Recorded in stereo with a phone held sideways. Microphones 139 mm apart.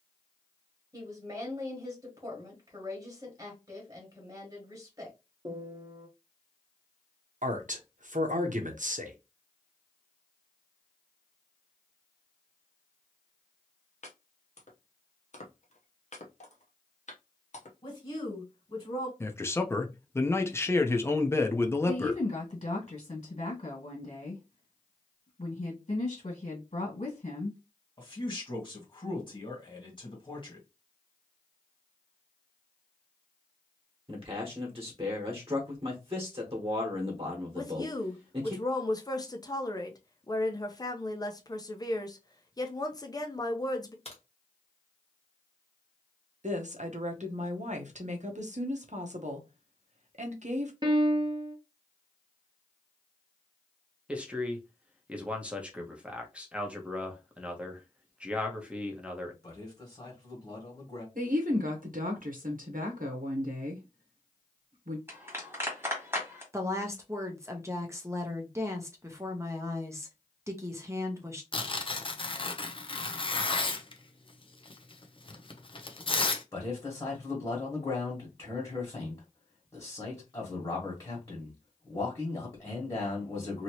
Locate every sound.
0.9 s a woman speaking: 30° right (ahead or behind), 1.4 m
5.5 s a piano: 30° right (ahead or behind), 1.2 m
7.4 s a man speaking: 65° right (ahead or behind), 0.9 m
14.0 s chopping: 55° left (ahead or behind), 0.9 m
17.8 s a woman speaking: 40° left (ahead or behind), 1.7 m
19.2 s a man speaking: 20° left (ahead or behind), 0.6 m
21.9 s a woman speaking: 55° left (ahead or behind), 1.7 m
28.0 s a man speaking: 35° left (ahead or behind), 1.8 m
34.1 s a man speaking: 40° right (ahead or behind), 1.2 m
37.5 s a woman speaking: 25° left (ahead or behind), 0.7 m
44.0 s a crack: 45° left (ahead or behind), 1.3 m
46.4 s a woman speaking: 60° right (ahead or behind), 0.8 m
50.8 s a piano: 30° right (ahead or behind), 0.9 m
54.1 s a man speaking: 10° right (ahead or behind), 0.9 m
59.4 s a man speaking: 30° left (ahead or behind), 1.6 m
61.1 s a woman speaking: 75° right (ahead or behind), 0.9 m
65.1 s a clap: 15° right (ahead or behind), 1.5 m
66.5 s a woman speaking: 20° right (ahead or behind), 0.6 m
71.5 s tearing paper: 40° left (ahead or behind), 0.6 m
76.5 s a man speaking: 30° left (ahead or behind), 1.5 m